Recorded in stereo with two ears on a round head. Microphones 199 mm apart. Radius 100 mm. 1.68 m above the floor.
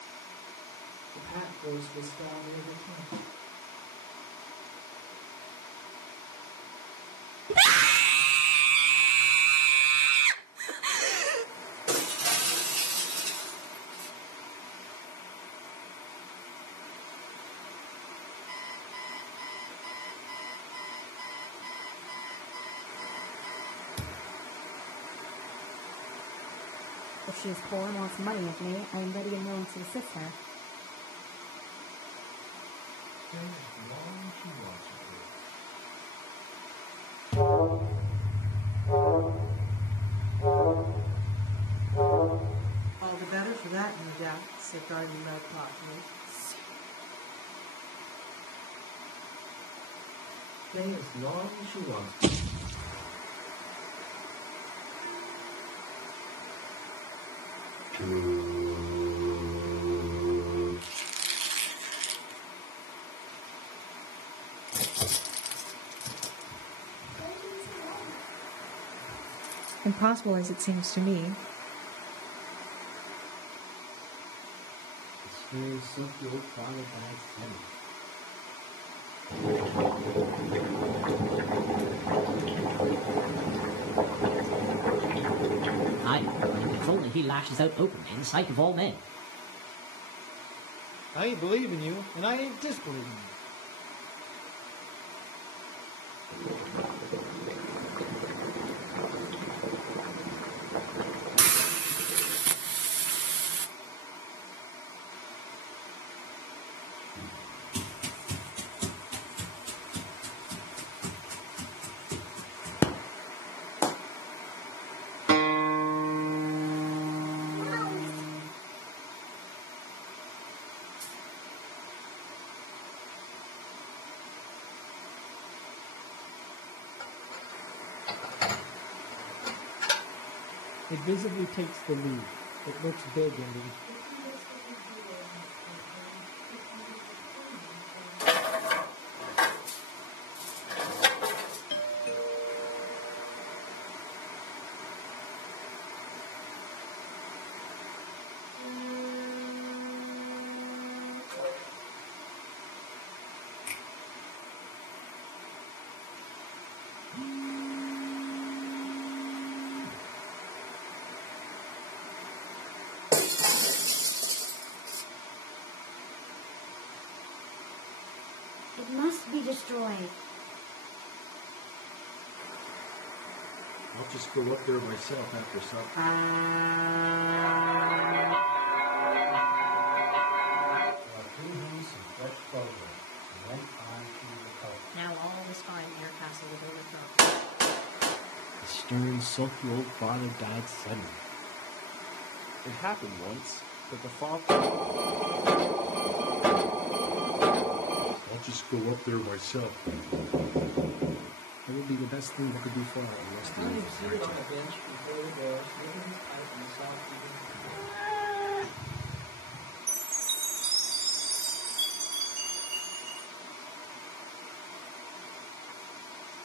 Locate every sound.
1.1 s a woman speaking: 65° right (ahead or behind), 3 m
3.1 s a snare drum: 40° right (ahead or behind), 4 m
7.5 s a scream: 65° right (ahead or behind), 0.8 m
11.9 s breaking glass: 70° right (ahead or behind), 4.5 m
18.5 s an alarm clock: 55° right (ahead or behind), 5.5 m
24.0 s a thud: 50° right (ahead or behind), 1.5 m
27.3 s a woman speaking: 15° left (ahead or behind), 0.6 m
33.3 s a man speaking: 50° left (ahead or behind), 2.0 m
37.3 s an alarm: 25° left (ahead or behind), 1.0 m
43.0 s a woman speaking: 70° right (ahead or behind), 1.6 m
46.3 s whispering: 40° right (ahead or behind), 0.9 m
50.7 s a man speaking: 65° right (ahead or behind), 4.5 m
52.2 s a pop: 30° right (ahead or behind), 0.8 m
55.0 s a bell: 35° right (ahead or behind), 3.5 m
57.9 s singing: 55° right (ahead or behind), 4.5 m
60.8 s a squeak: 25° right (ahead or behind), 1.0 m
64.7 s crumpling: 30° left (ahead or behind), 2.5 m
69.8 s a woman speaking: 45° right (ahead or behind), 0.5 m
75.2 s a man speaking: 40° right (ahead or behind), 1.0 m
79.3 s boiling: 30° right (ahead or behind), 2.5 m
86.0 s a man speaking: 75° right (ahead or behind), 0.7 m
91.2 s a man speaking: 30° left (ahead or behind), 0.8 m
96.3 s boiling: 55° right (ahead or behind), 0.9 m
101.4 s a hiss: 50° right (ahead or behind), 0.8 m
107.2 s footsteps: 15° right (ahead or behind), 2.5 m; by 112.7 s 70° right (ahead or behind), 6.5 m
112.8 s an explosion: 10° left (ahead or behind), 0.7 m
115.3 s a guitar: 65° right (ahead or behind), 3 m
117.5 s a child speaking: 80° right, 5.5 m
121.0 s a dropped coin: 55° right (ahead or behind), 4.5 m
127.0 s dishes clattering: 20° left (ahead or behind), 1.5 m
130.9 s a man speaking: 35° left (ahead or behind), 0.6 m
133.8 s a woman speaking: 50° right (ahead or behind), 6 m
138.2 s a rattle: 25° left (ahead or behind), 2 m
141.7 s a doorbell: 45° left (ahead or behind), 1.7 m
148.6 s a flute: 45° right (ahead or behind), 2.5 m
151.3 s dishes clattering: 75° right (ahead or behind), 4.5 m
153.7 s a finger snap: 35° left (ahead or behind), 2 m
157.1 s a phone buzzing: 80° right, 5.5 m
163.1 s breaking glass: 15° right (ahead or behind), 1.9 m
168.8 s a woman speaking: 50° right (ahead or behind), 1.5 m
173.9 s a man speaking: 60° left (ahead or behind), 1.2 m
175.9 s a trumpet: 45° right (ahead or behind), 1.7 m
177.3 s a bell: 75° right (ahead or behind), 4 m
181.0 s a man speaking: 40° right (ahead or behind), 3 m
184.9 s a woman speaking: 70° left (ahead or behind), 1.2 m
187.2 s a clap: 55° right (ahead or behind), 2.5 m
188.6 s a man speaking: 30° left (ahead or behind), 0.7 m
192.7 s a man speaking: 10° left (ahead or behind), 0.8 m
194.5 s an alarm: 5° right (ahead or behind), 0.9 m
198.3 s a man speaking: 40° left (ahead or behind), 1.0 m
199.9 s knocking: 20° right (ahead or behind), 0.9 m
201.7 s a man speaking: 55° left (ahead or behind), 0.8 m
203.4 s a man speaking: 70° right (ahead or behind), 6.5 m
207.5 s a cat meowing: 5° left (ahead or behind), 3.5 m
209.9 s a chime: 45° right (ahead or behind), 3 m